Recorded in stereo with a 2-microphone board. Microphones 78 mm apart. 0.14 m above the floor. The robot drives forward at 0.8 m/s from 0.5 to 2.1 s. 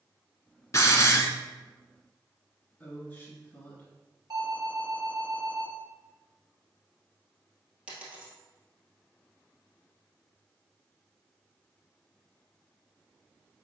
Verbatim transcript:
Oh, she thought.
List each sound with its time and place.
0.7 s a hiss: 40° left (ahead or behind), 0.5 m; by 1.3 s 35° left (ahead or behind), 0.6 m
2.8 s a woman speaking: 20° left (ahead or behind), 1.9 m
4.3 s an alarm: 45° right (ahead or behind), 1.4 m
7.9 s a dropped coin: 15° right (ahead or behind), 1.7 m